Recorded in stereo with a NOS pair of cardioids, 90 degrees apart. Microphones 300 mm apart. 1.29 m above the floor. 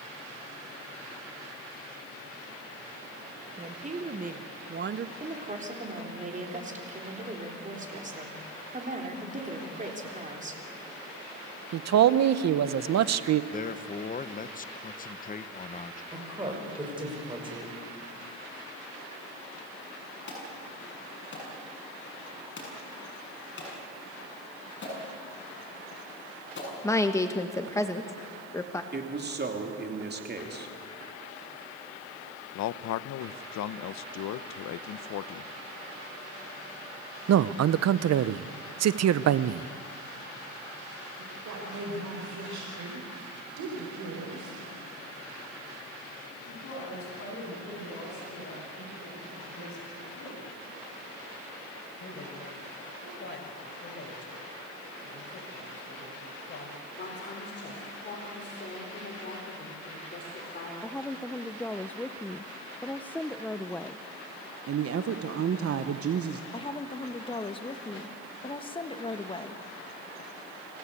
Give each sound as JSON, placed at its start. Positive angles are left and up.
{"t": 3.6, "sound": "a woman speaking", "azimuth_deg": -25, "distance_m": 2.0}
{"t": 5.2, "sound": "a woman speaking", "azimuth_deg": -25, "distance_m": 4.0}
{"t": 11.7, "sound": "a man speaking", "azimuth_deg": -60, "distance_m": 1.0}
{"t": 13.5, "sound": "a man speaking", "azimuth_deg": 30, "distance_m": 1.1}
{"t": 16.1, "sound": "a woman speaking", "azimuth_deg": -15, "distance_m": 6.0}
{"t": 20.3, "sound": "an alarm", "azimuth_deg": 40, "distance_m": 8.0}
{"t": 26.8, "sound": "a woman speaking", "azimuth_deg": 10, "distance_m": 1.7}
{"t": 28.9, "sound": "a man speaking", "azimuth_deg": -35, "distance_m": 3.0}
{"t": 32.5, "sound": "a man speaking", "azimuth_deg": 65, "distance_m": 0.7}
{"t": 37.3, "sound": "a man speaking", "azimuth_deg": -60, "distance_m": 0.8}
{"t": 41.2, "sound": "a woman speaking", "azimuth_deg": -70, "distance_m": 4.5}
{"t": 46.5, "sound": "a woman speaking", "azimuth_deg": 50, "distance_m": 9.5}
{"t": 52.0, "sound": "a man speaking", "azimuth_deg": 40, "distance_m": 6.5}
{"t": 57.0, "sound": "a woman speaking", "azimuth_deg": 35, "distance_m": 4.5}
{"t": 60.8, "sound": "a woman speaking", "azimuth_deg": 5, "distance_m": 0.7}
{"t": 64.7, "sound": "a woman speaking", "azimuth_deg": -50, "distance_m": 1.1}
{"t": 66.5, "sound": "a woman speaking", "azimuth_deg": 20, "distance_m": 1.7}